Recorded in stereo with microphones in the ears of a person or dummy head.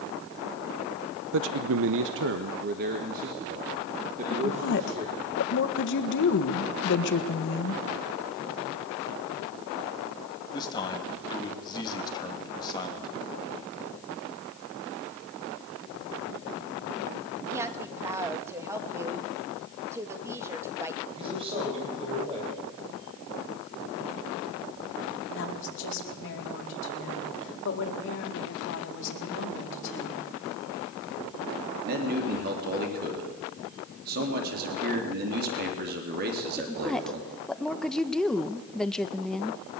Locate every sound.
1.3 s a man speaking: 65° right (ahead or behind), 0.8 m; by 5.3 s 35° right (ahead or behind), 4.5 m
4.3 s a woman speaking: 60° left (ahead or behind), 1.5 m
10.5 s a man speaking: 25° left (ahead or behind), 3 m
17.5 s a woman speaking: 10° right (ahead or behind), 2.0 m
21.1 s a man speaking: 30° right (ahead or behind), 9 m
25.3 s a woman speaking: 70° left (ahead or behind), 4.5 m
31.9 s a man speaking: 45° right (ahead or behind), 4 m
36.6 s a woman speaking: 5° left (ahead or behind), 1.2 m